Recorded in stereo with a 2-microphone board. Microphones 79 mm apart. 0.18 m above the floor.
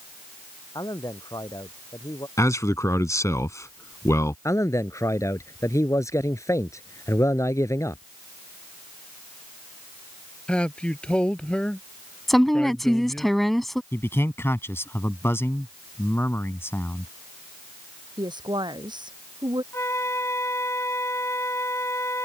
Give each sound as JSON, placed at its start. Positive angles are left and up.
{"t": 0.8, "sound": "a man speaking", "side_deg": 55}
{"t": 2.4, "sound": "a man speaking", "side_deg": 40}
{"t": 4.5, "sound": "a man speaking", "side_deg": 40}
{"t": 10.5, "sound": "a man speaking", "side_deg": 15}
{"t": 12.3, "sound": "a woman speaking", "side_deg": 0}
{"t": 13.9, "sound": "a man speaking", "side_deg": 30}
{"t": 18.2, "sound": "a woman speaking", "side_deg": -70}
{"t": 19.7, "sound": "a flute", "side_deg": 40}